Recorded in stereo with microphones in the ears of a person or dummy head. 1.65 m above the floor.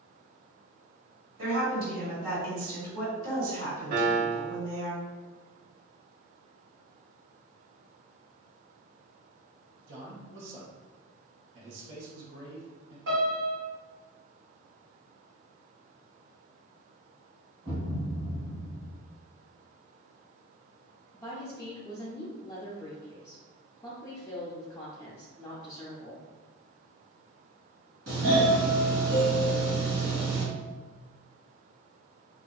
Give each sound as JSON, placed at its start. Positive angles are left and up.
{"t": 1.4, "sound": "a woman speaking", "side_deg": -75, "distance_m": 2.0}
{"t": 3.9, "sound": "a piano", "side_deg": -50, "distance_m": 0.5}
{"t": 9.9, "sound": "a man speaking", "side_deg": -70, "distance_m": 1.2}
{"t": 13.1, "sound": "a piano", "side_deg": -65, "distance_m": 1.7}
{"t": 17.6, "sound": "a thud", "side_deg": -30, "distance_m": 1.6}
{"t": 21.1, "sound": "a woman speaking", "side_deg": 15, "distance_m": 0.5}
{"t": 28.1, "sound": "a doorbell", "side_deg": -70, "distance_m": 1.3}